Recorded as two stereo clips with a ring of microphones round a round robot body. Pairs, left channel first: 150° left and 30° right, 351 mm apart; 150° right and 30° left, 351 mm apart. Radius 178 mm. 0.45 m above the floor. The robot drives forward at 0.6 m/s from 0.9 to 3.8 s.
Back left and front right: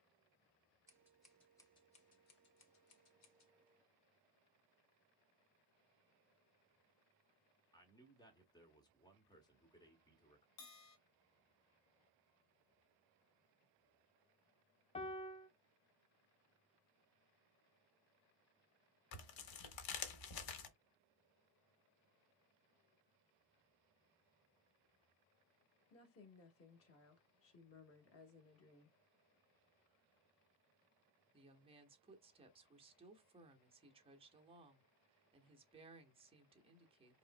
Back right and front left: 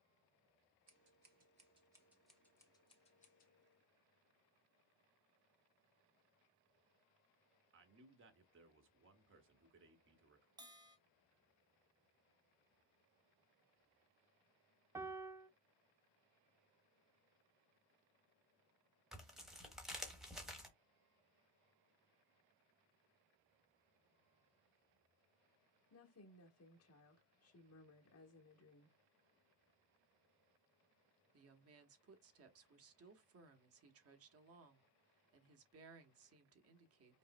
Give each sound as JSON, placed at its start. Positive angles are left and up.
{"t": 0.9, "sound": "scissors", "azimuth_deg": 45, "distance_m": 1.3}
{"t": 7.7, "sound": "a man speaking", "azimuth_deg": 75, "distance_m": 1.1}
{"t": 10.6, "sound": "a bell", "azimuth_deg": 110, "distance_m": 1.1}
{"t": 14.9, "sound": "a piano", "azimuth_deg": 100, "distance_m": 0.5}
{"t": 19.1, "sound": "tearing paper", "azimuth_deg": 120, "distance_m": 1.0}
{"t": 25.9, "sound": "a woman speaking", "azimuth_deg": -175, "distance_m": 1.1}
{"t": 31.3, "sound": "a woman speaking", "azimuth_deg": 35, "distance_m": 1.0}